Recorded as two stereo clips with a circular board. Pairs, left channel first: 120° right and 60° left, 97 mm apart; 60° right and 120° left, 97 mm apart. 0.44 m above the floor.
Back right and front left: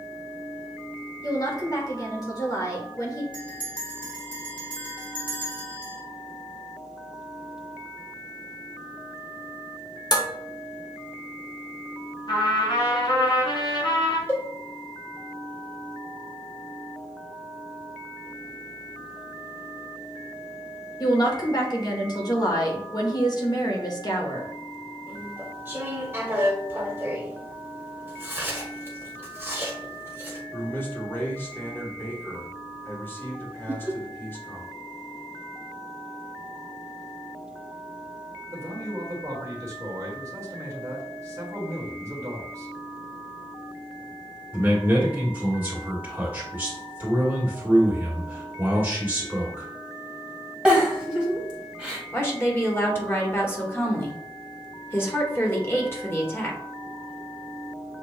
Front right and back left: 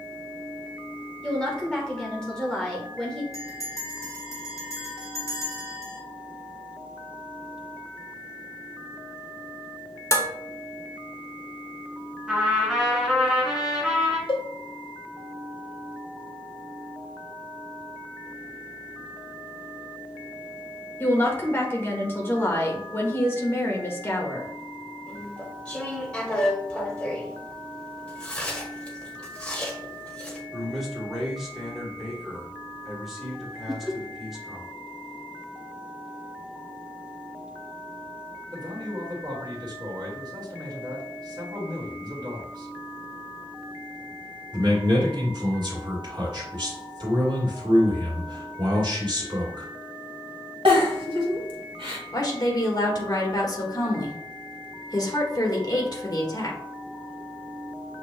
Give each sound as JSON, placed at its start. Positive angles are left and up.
{"t": 1.2, "sound": "a woman speaking", "azimuth_deg": -135, "distance_m": 1.0}
{"t": 3.3, "sound": "a bell", "azimuth_deg": -110, "distance_m": 1.8}
{"t": 10.1, "sound": "dishes clattering", "azimuth_deg": -105, "distance_m": 0.7}
{"t": 12.3, "sound": "a trumpet", "azimuth_deg": -155, "distance_m": 1.5}
{"t": 14.3, "sound": "a cowbell", "azimuth_deg": -55, "distance_m": 0.9}
{"t": 21.0, "sound": "a woman speaking", "azimuth_deg": -115, "distance_m": 1.0}
{"t": 25.1, "sound": "chewing", "azimuth_deg": 10, "distance_m": 1.1}
{"t": 30.5, "sound": "a man speaking", "azimuth_deg": -150, "distance_m": 1.5}
{"t": 33.7, "sound": "laughter", "azimuth_deg": 40, "distance_m": 0.7}
{"t": 38.5, "sound": "a man speaking", "azimuth_deg": 110, "distance_m": 1.4}
{"t": 44.5, "sound": "a man speaking", "azimuth_deg": 125, "distance_m": 1.8}
{"t": 50.6, "sound": "a giggle", "azimuth_deg": 140, "distance_m": 1.4}
{"t": 52.1, "sound": "a woman speaking", "azimuth_deg": -70, "distance_m": 1.2}